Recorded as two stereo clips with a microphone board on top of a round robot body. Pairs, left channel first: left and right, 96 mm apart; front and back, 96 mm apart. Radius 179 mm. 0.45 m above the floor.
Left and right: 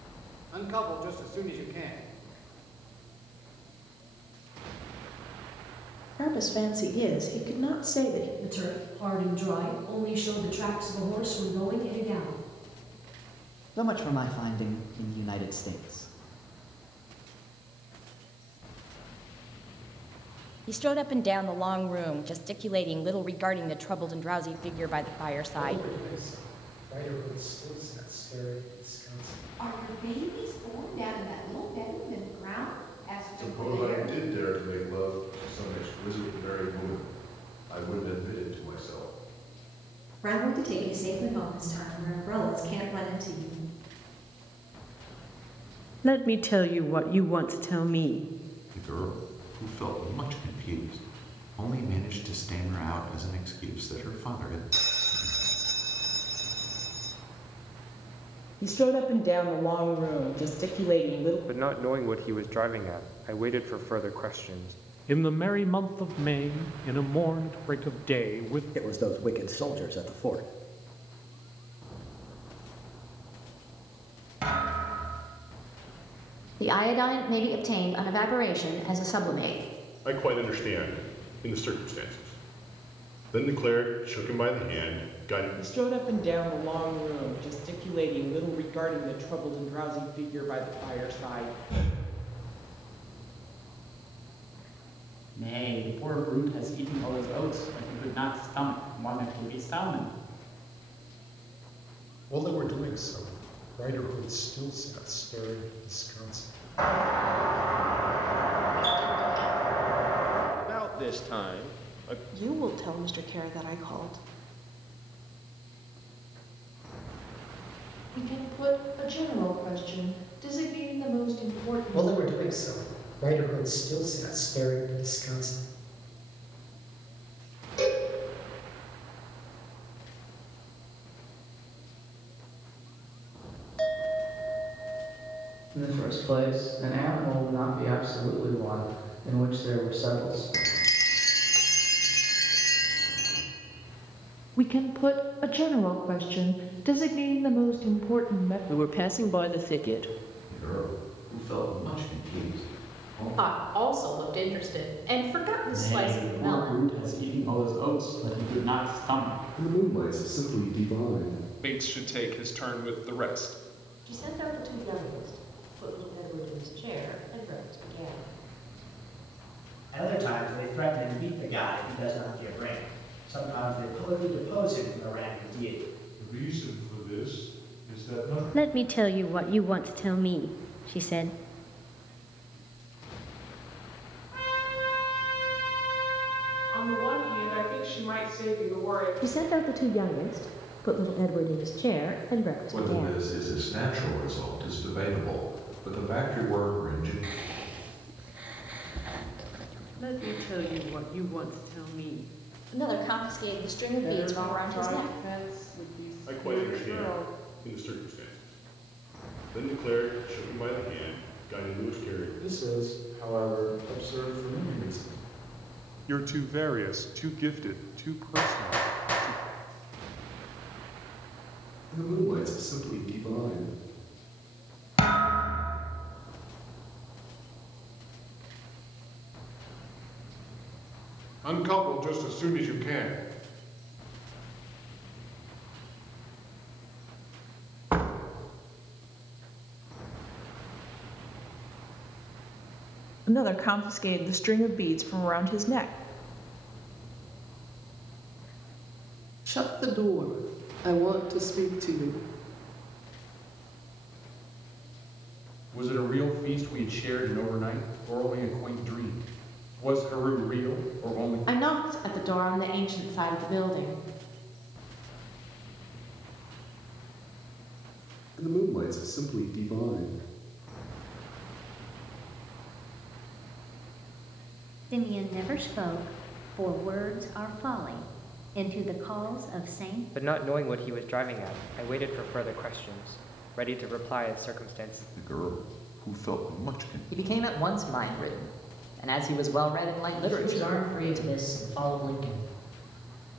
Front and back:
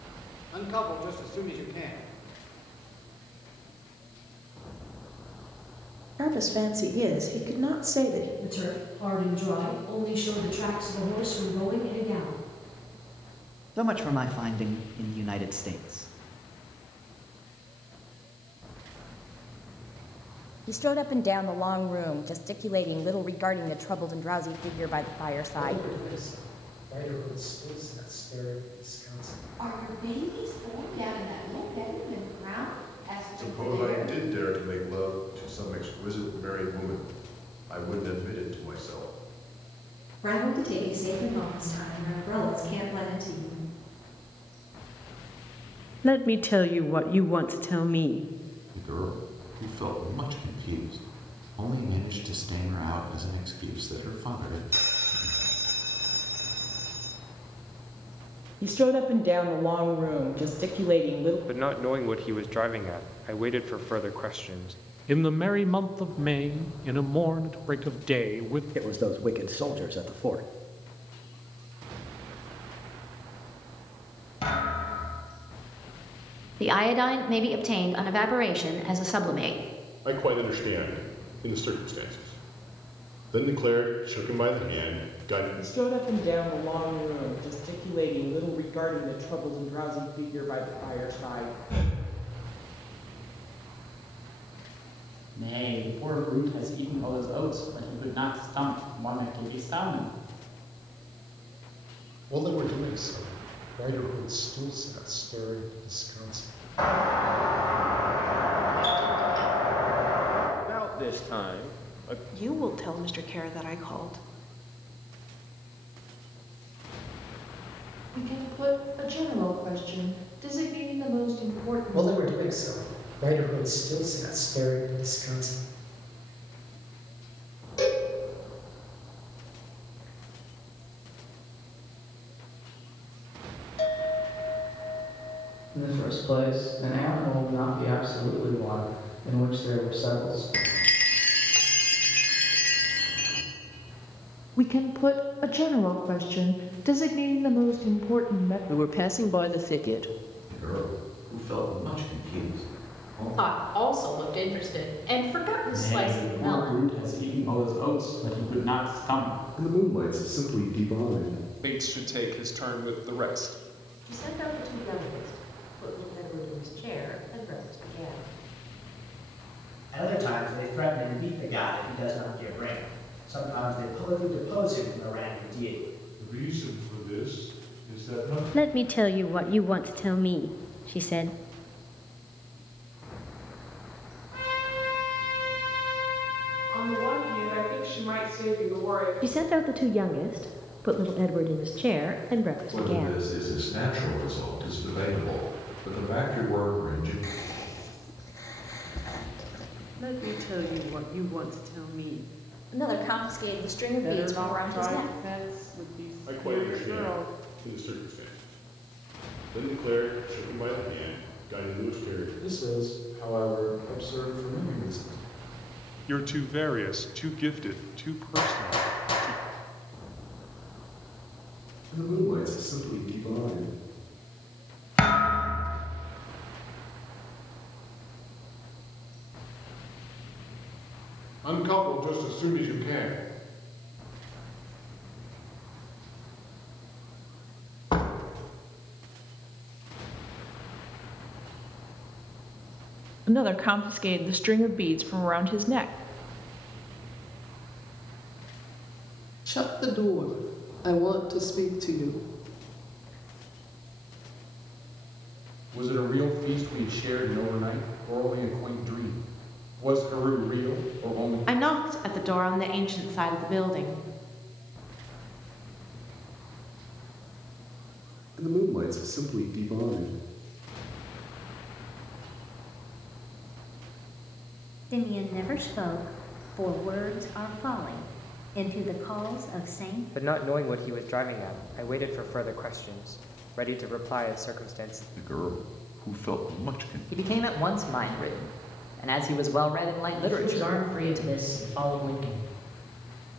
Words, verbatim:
Uncouple just as soon as you can. Sharp as fancy is, he could not say that the turf, hard and dry, only showed the tracks of a horse from going in a gallop. So much for my finding in the United States. He strode up and down the long room, gesticulating little regarding the troubled and drowsy figure by the fireside. Writer with skills at Sperry, Wisconsin. Are the babies born down in that little bedroom in the ground? Suppose I did dare to make love to some exquisite married woman, I wouldn't admit it to myself. Brown will be taking safely home this time, and umbrellas can't blend into you. Let me tell you what you want to tell me. The girl, who felt much confused, only managed to stammer out as an excuse that her father had. He strode up and down the long room, gesticulating little... But not knowing what he was driving at, I waited for further questions. In the merry month of May, in a morn at break of day, with... It was those wicked soldiers at the fort. The iodine may be obtained on evaporation as a sublimate. I quite understand, in the circumstances. Then the cleric shook him by the hand, guided... He strode up and down the long room, gesticulating little regarding the troubled and drowsy figure by the fireside. Nay, the poor brute has eaten all his oats, but he could not stomach one that could be salmon. While they were doing so, Ryder heard stools at Sperry, Wisconsin. About this time, a... You will tell Mister Kerr that I called. We can put a general question, designating the most important... While they were doing so, Ryder heard stools at Sperry, Wisconsin. In the first place, an animal would not be absolutely one in which there were several. We can put a general question, designating the most important method. We were passing by the thicket. The girl, who felt much confused. Hawk also looked interested and forgot his slice of melon. The brute has eaten all his oats, but he could not stomach. And the moonlight's simply divine. Bates should take his turn with the rest. She sent out the two delegates. Put little Edward in his chair, and breakfast began. At other times, they threaten and beat the god if he does not give rain. Sometimes they publicly depose him from the rank of deity. The reason for this is that nothing... Let me tell you what you want to tell me, she said. On the one hand, I think she might save you the worry. She sent out the two youngest, put little Edward in his chair, and breakfast began. Whether this is its natural result is debatable. But the factory worker engine... Let me tell you what you want to tell me. Another confiscated the string of beads from around his neck. I quite understand, in the circumstances. Then the cleric shook him by the hand, guided Lewis Carey. This was, however, absurd for many reasons. You're too various, too gifted, too personal. Too... The moonlight's simply divine. Uncouple just as soon as you can. Another confiscated the string of beads from around his neck. Shut the door. I want to speak to you. Was it a real feast we had shared in overnight, or only a quaint dream? Was Haru real, or only... I knocked at the door on the ancient side of the building. And the moonlight's simply divine. Simeon never spoke, for words are folly, into the calls of Saint... But not knowing what he was driving at, I waited for further questions, ready to reply as circumstances... The girl, who felt much... He became at once mind-ridden. And as he was well read in light literature, darn free to this, followed Lincoln.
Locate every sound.
0.5 s a man speaking: 35° right, 2 m
6.2 s a woman speaking: 125° left, 1.6 m
8.4 s a woman speaking: 20° left, 4 m
13.8 s a man speaking: 100° left, 1.2 m
20.7 s a woman speaking: 5° left, 0.7 m
25.6 s a man speaking: 15° right, 4 m
29.6 s a woman speaking: 135° left, 5.5 m
33.4 s a man speaking: 90° left, 3.5 m
40.2 s a woman speaking: 15° left, 5 m
46.0 s a woman speaking: 50° left, 0.8 m
48.8 s a man speaking: 155° left, 2.0 m
54.7 s a bell: 130° right, 0.6 m
58.6 s a woman speaking: 125° left, 1.2 m
61.5 s a man speaking: 105° right, 0.7 m
65.1 s a man speaking: 110° left, 0.7 m
68.8 s a man speaking: 130° left, 0.9 m
74.4 s a thud: 10° right, 3 m
76.6 s a woman speaking: 100° left, 1.6 m
80.0 s a man speaking: 150° left, 1.5 m
85.6 s a woman speaking: straight ahead, 1.6 m
91.7 s breathing: 70° left, 4 m
95.3 s a man speaking: 145° left, 2.5 m
102.3 s a man speaking: 145° left, 2 m
106.8 s a doorbell: 40° left, 4.5 m
110.6 s a man speaking: 20° left, 1.1 m
112.3 s a woman speaking: 75° right, 1.1 m
118.1 s a woman speaking: 120° left, 3 m
121.9 s a man speaking: 130° left, 3.5 m
127.8 s a cowbell: 40° left, 4.5 m
133.8 s a bell: 10° left, 0.6 m
135.7 s a man speaking: 20° right, 2.5 m
140.5 s a chime: 65° left, 1.2 m
144.6 s a woman speaking: 35° left, 1.0 m
148.7 s a woman speaking: 40° left, 0.8 m
150.5 s a man speaking: 120° left, 5.5 m
153.4 s a woman speaking: 35° right, 2.5 m
155.7 s a man speaking: 50° right, 3.5 m
159.6 s a man speaking: 70° left, 1.8 m
161.6 s a man speaking: 160° left, 1.8 m
164.1 s a woman speaking: 55° right, 2.5 m
169.9 s a man speaking: 50° left, 4.5 m
176.2 s a man speaking: 115° left, 5 m
178.5 s a woman speaking: 45° left, 0.7 m
184.3 s a trumpet: 25° left, 4 m
186.7 s a woman speaking: 115° left, 4.5 m
189.2 s a woman speaking: 110° left, 0.9 m
192.7 s a man speaking: 5° left, 4.5 m
197.2 s whispering: 25° right, 1.3 m
200.0 s a woman speaking: 140° left, 1.6 m
202.7 s a woman speaking: 55° left, 1.7 m
204.0 s a woman speaking: 120° left, 1.1 m
206.3 s a man speaking: 140° left, 1.9 m
212.4 s a man speaking: 30° right, 3 m
216.1 s a man speaking: 75° right, 0.9 m
218.3 s a gunshot: 15° left, 1.9 m
221.9 s a man speaking: 5° left, 4.5 m
225.0 s a thud: 75° left, 1.5 m
231.4 s a man speaking: 5° left, 2 m
237.9 s a door slam: 20° right, 1.3 m
243.3 s a woman speaking: 120° left, 0.8 m
249.5 s a woman speaking: 35° right, 1.6 m
255.7 s a man speaking: 145° left, 2.5 m
261.5 s a woman speaking: 85° left, 1.6 m
268.4 s a man speaking: 130° left, 1.5 m
274.9 s a woman speaking: 35° right, 1.5 m
280.1 s a man speaking: 30° left, 1.0 m
285.2 s a man speaking: 60° left, 1.4 m
287.1 s a man speaking: 50° left, 1.5 m
290.2 s a man speaking: 110° left, 3 m